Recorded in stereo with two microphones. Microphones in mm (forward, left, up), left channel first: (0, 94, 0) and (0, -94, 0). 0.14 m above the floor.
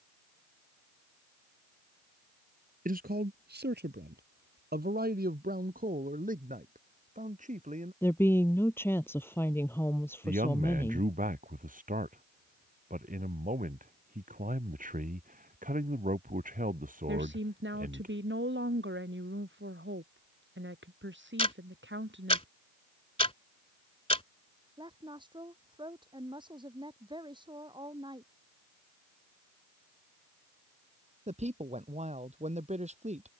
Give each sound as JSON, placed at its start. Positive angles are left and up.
{"t": 2.9, "sound": "a man speaking", "side_deg": -50}
{"t": 8.0, "sound": "a woman speaking", "side_deg": 10}
{"t": 10.2, "sound": "a man speaking", "side_deg": -45}
{"t": 17.1, "sound": "a woman speaking", "side_deg": -80}
{"t": 21.4, "sound": "ticking", "side_deg": 30}
{"t": 24.8, "sound": "a woman speaking", "side_deg": -25}
{"t": 31.3, "sound": "a woman speaking", "side_deg": -35}